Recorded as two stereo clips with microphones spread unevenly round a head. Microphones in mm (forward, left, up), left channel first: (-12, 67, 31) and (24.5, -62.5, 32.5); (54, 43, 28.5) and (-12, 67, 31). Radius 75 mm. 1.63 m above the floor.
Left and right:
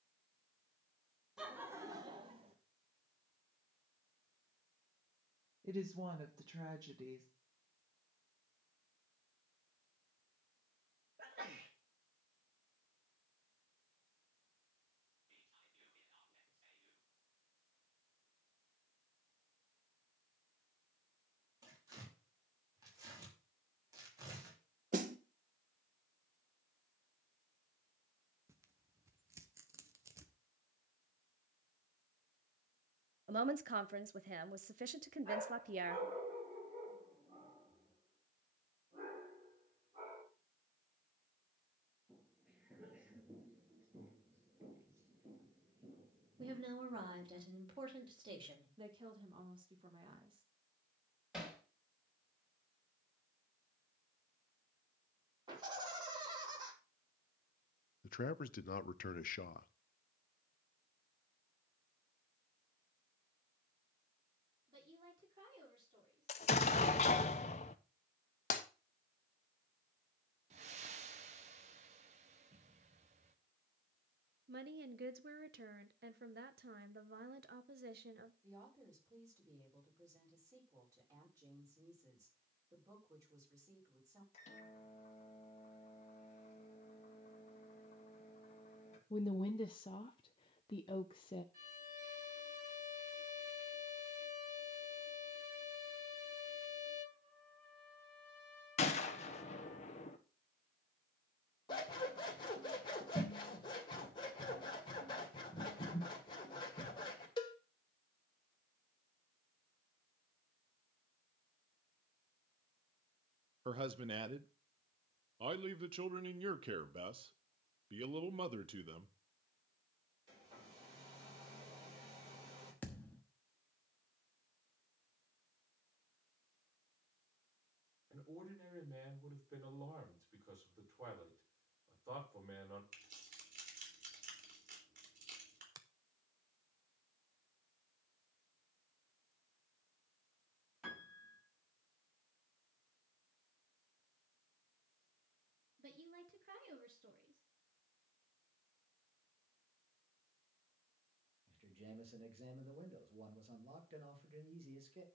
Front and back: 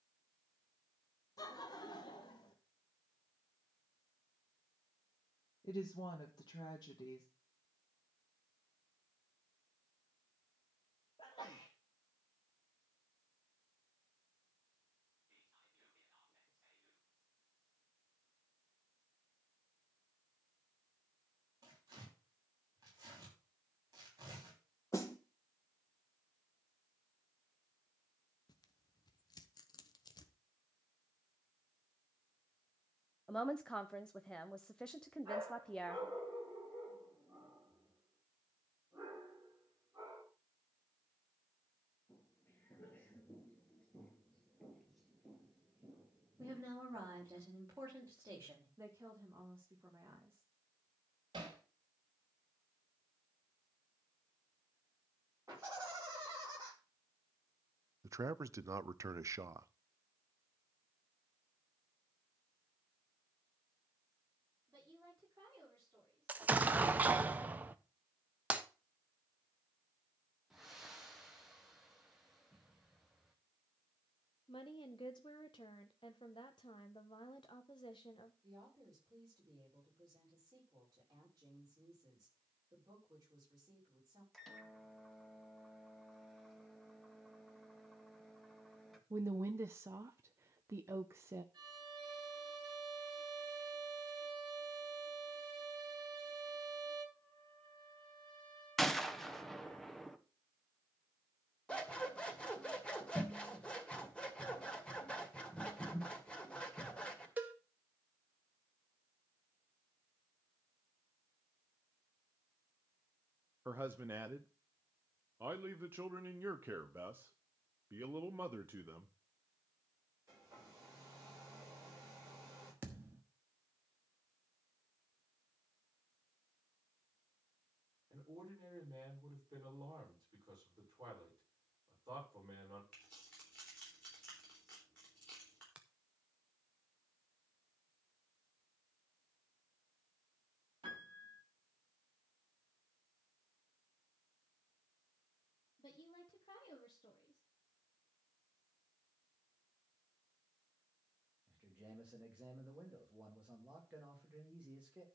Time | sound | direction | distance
1.4 | laughter | 10° left | 1.6 m
5.6 | a woman speaking | 15° right | 1.5 m
11.2 | a sneeze | 65° right | 2 m
15.3 | whispering | 120° right | 1.2 m
21.6 | tearing paper | 140° right | 3.5 m
24.9 | a snare drum | 85° right | 0.9 m
28.5 | tearing paper | 5° right | 0.8 m
33.3 | a woman speaking | 105° right | 0.7 m
35.2 | a dog barking | 125° right | 7 m
42.1 | footsteps | 5° left | 1.9 m
46.4 | a woman speaking | 130° right | 3.5 m
48.8 | a woman speaking | 130° right | 1.9 m
51.3 | hammering | 160° right | 3 m
55.5 | laughter | 135° right | 5 m
58.0 | a man speaking | 115° left | 0.6 m
64.7 | a woman speaking | 130° right | 5.5 m
66.3 | an explosion | 110° left | 0.6 m
68.5 | breaking glass | 95° left | 1.1 m
70.5 | breathing | 115° right | 0.9 m
74.5 | a woman speaking | 70° right | 1.0 m
78.4 | a woman speaking | 140° right | 6 m
84.3 | a microwave | 70° left | 1.8 m
89.1 | a woman speaking | 140° left | 0.6 m
91.5 | a violin | 140° right | 5.5 m
97.1 | a trumpet | 160° right | 4 m
98.8 | a gunshot | 65° left | 1.1 m
101.7 | scissors | 55° left | 2.5 m
107.4 | a cowbell | 125° left | 1.0 m
113.7 | a man speaking | 125° right | 0.7 m
120.3 | a hair dryer | 135° right | 6 m
122.8 | a thud | 175° left | 1.1 m
128.1 | a man speaking | 140° right | 6 m
132.9 | keys jangling | 105° right | 3 m
135.8 | a finger snap | 125° right | 0.6 m
140.8 | a piano | 155° right | 6.5 m
145.8 | a woman speaking | 55° right | 1.3 m
151.5 | a man speaking | 120° right | 2.5 m